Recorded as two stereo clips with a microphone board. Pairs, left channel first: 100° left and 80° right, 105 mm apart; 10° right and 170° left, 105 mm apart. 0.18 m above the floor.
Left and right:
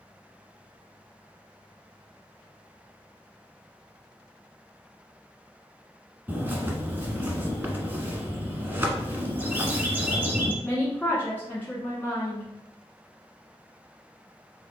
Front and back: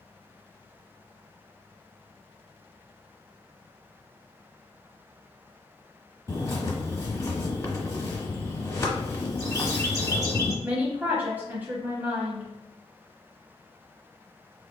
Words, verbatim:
Many projects entered my mind.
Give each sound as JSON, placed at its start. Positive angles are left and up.
{"t": 6.3, "sound": "a bird", "azimuth_deg": -30, "distance_m": 1.0}
{"t": 10.6, "sound": "a woman speaking", "azimuth_deg": 135, "distance_m": 1.1}